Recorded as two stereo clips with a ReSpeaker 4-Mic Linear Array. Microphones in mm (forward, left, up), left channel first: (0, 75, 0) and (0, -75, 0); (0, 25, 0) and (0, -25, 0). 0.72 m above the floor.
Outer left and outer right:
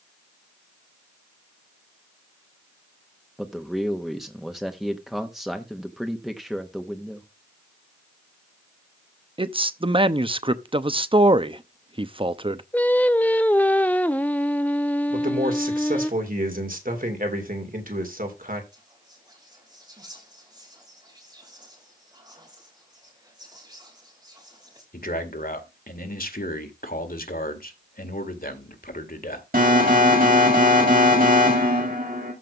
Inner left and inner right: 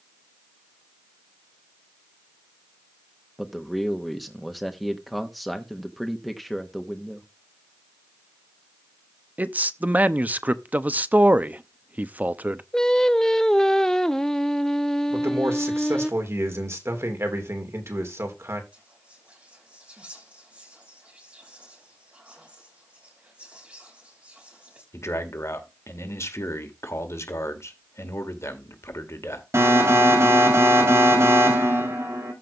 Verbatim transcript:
But the real reason was that he had caught sight of the pretty picture at the window. "It's the manuscript of a story," he faltered. But the more successful he is in stuffing everything into his self-con... He dragged her out, and in his fury called his guards and ordered them to put her to death.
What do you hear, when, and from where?
3.4 s a man speaking: centre (ahead or behind), 1.0 m
9.4 s a man speaking: 35° right (ahead or behind), 0.6 m
12.7 s singing: 10° left (ahead or behind), 0.7 m
15.1 s a man speaking: 70° right (ahead or behind), 2.5 m
18.7 s whispering: 30° right (ahead or behind), 3.5 m
24.9 s a man speaking: 75° left (ahead or behind), 2 m
29.5 s an alarm: 75° right (ahead or behind), 6.5 m